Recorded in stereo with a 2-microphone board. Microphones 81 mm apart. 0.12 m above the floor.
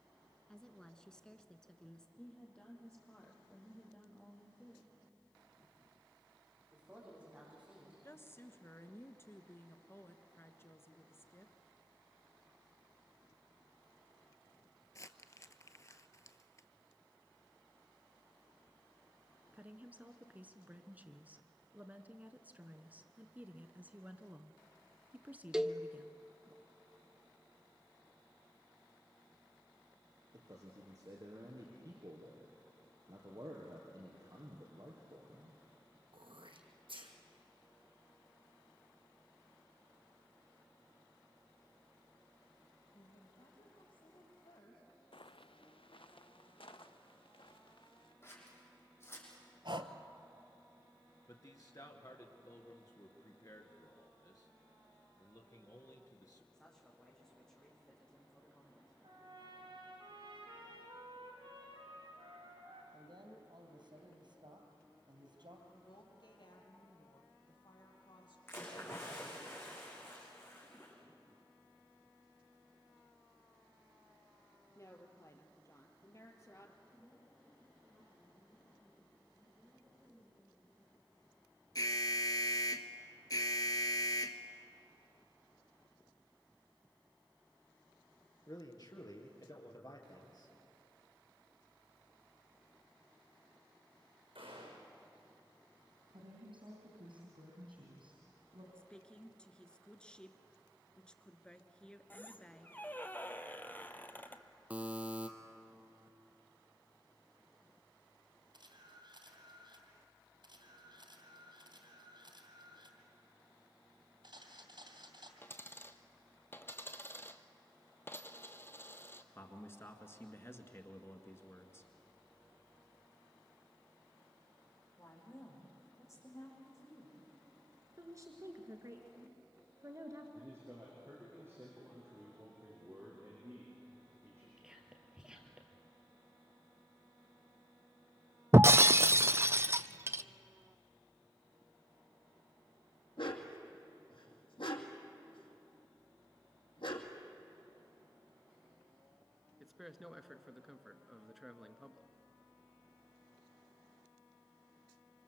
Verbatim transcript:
As it was, she scarcely took in the... He had done his part, for he had done all he could. Before he was about to feed. It does suit her, and you too, being a poet, cried Josie with a skip. Cutting himself a piece of bread and cheese, lamenting at its dryness, and eating it as he went along, he proceeded and began. It doesn't even say there are any people there. Not a word about any kind of life form. But these stout-hearted pilgrims were prepared for all this, and looking only to the... Such a righteous retreat fitted him for comment. And then, all of a sudden, he stopped, and his jaw rolled again, the fire pods... No, replied Uncle John. The merits are out of... Really and truly, I don't want to buy things. Cutting himself a piece of bread and cheese. Speaking to his good ship, which could both hear and obey. Baba Mustapha seemed to hesitate a little at these words. Why, no. What's the matter with you? But we should think of the great, for no doubt. It is God, perfectly simple and true, both his word and deed. It spares no effort for the comfort of the traveling public.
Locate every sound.
0.5 s a woman speaking: 10° left (ahead or behind), 1.3 m
2.2 s a woman speaking: 10° left (ahead or behind), 5 m
6.7 s a woman speaking: 15° right (ahead or behind), 7.5 m
8.0 s a woman speaking: 30° left (ahead or behind), 1.3 m
14.9 s crumpling: 35° left (ahead or behind), 0.8 m
19.5 s a woman speaking: 20° right (ahead or behind), 1.1 m
25.5 s a cowbell: 5° right (ahead or behind), 1.0 m
30.3 s a man speaking: 45° right (ahead or behind), 3 m
36.1 s throat clearing: 80° right, 2.5 m
42.9 s a woman speaking: 65° left (ahead or behind), 5.5 m
45.1 s footsteps: 75° left (ahead or behind), 0.5 m; by 48.1 s 80° left, 3 m
48.2 s scissors: 30° left (ahead or behind), 5.5 m
49.6 s breathing: 65° right (ahead or behind), 1.2 m
51.3 s a man speaking: 40° left (ahead or behind), 2 m
56.5 s a man speaking: 5° left (ahead or behind), 6 m
59.0 s a trumpet: 65° right (ahead or behind), 9 m
62.9 s a man speaking: 60° right (ahead or behind), 3.5 m
65.7 s a woman speaking: 60° left (ahead or behind), 3.5 m
68.5 s a splash: 25° left (ahead or behind), 8 m
74.8 s a woman speaking: 35° left (ahead or behind), 3 m
76.9 s a woman speaking: 5° right (ahead or behind), 9 m
81.8 s an alarm: 45° left (ahead or behind), 1.3 m
88.5 s a man speaking: 50° left (ahead or behind), 3 m
94.3 s a gunshot: 80° right, 6 m
96.1 s a woman speaking: 70° right (ahead or behind), 4.5 m
98.8 s a woman speaking: 10° left (ahead or behind), 1.3 m
102.1 s a squeak: 20° left (ahead or behind), 1.1 m
104.7 s a buzzer: 15° right (ahead or behind), 1.5 m
108.5 s a camera shutter: 60° right (ahead or behind), 2.5 m
115.4 s a dropped coin: 25° left (ahead or behind), 1.0 m
119.3 s a man speaking: 30° left (ahead or behind), 1.9 m
125.0 s a woman speaking: 35° left (ahead or behind), 7 m
128.0 s a woman speaking: 40° right (ahead or behind), 1.8 m
130.3 s a man speaking: 30° right (ahead or behind), 5 m
134.6 s whispering: 10° right (ahead or behind), 2 m
138.5 s breaking glass: 30° right (ahead or behind), 0.6 m
143.2 s a dog barking: 75° left (ahead or behind), 2.5 m
149.6 s a man speaking: centre (ahead or behind), 1.2 m